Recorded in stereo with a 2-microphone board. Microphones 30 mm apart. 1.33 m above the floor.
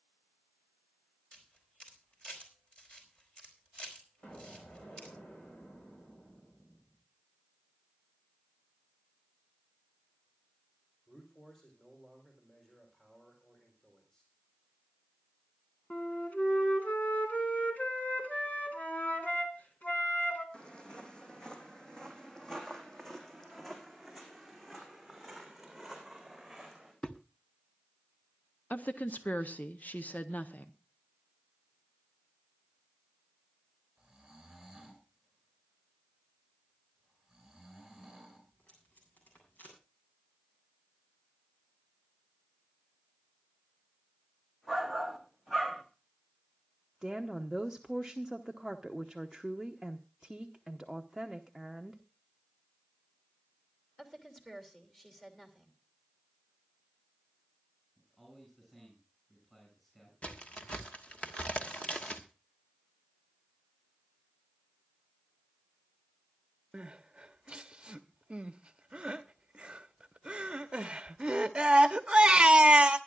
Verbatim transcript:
Brute force is no longer the measure of power or influence. Of the conspiracy, she said nothing. Stand on those portions of the carpet which are truly antique and authentic, and... Of the conspiracy, she said nothing. It's always the same, replied the scout.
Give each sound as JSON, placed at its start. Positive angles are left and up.
{"t": 1.3, "sound": "a camera shutter", "side_deg": 40, "distance_m": 4.5}
{"t": 4.2, "sound": "an explosion", "side_deg": 50, "distance_m": 5.0}
{"t": 11.1, "sound": "a man speaking", "side_deg": 20, "distance_m": 4.0}
{"t": 15.9, "sound": "a flute", "side_deg": 60, "distance_m": 2.5}
{"t": 20.5, "sound": "footsteps", "side_deg": 35, "distance_m": 3.5}
{"t": 27.0, "sound": "a thud", "side_deg": 40, "distance_m": 1.1}
{"t": 28.7, "sound": "a woman speaking", "side_deg": 60, "distance_m": 0.8}
{"t": 34.0, "sound": "snoring", "side_deg": -5, "distance_m": 6.0}
{"t": 38.5, "sound": "tape being pulled", "side_deg": 70, "distance_m": 9.0}
{"t": 44.7, "sound": "a shout", "side_deg": 5, "distance_m": 2.0}
{"t": 47.0, "sound": "a woman speaking", "side_deg": 0, "distance_m": 0.9}
{"t": 54.0, "sound": "a woman speaking", "side_deg": 20, "distance_m": 3.0}
{"t": 58.0, "sound": "a man speaking", "side_deg": 15, "distance_m": 6.5}
{"t": 60.2, "sound": "a crack", "side_deg": 50, "distance_m": 1.4}
{"t": 66.7, "sound": "crying", "side_deg": -30, "distance_m": 0.9}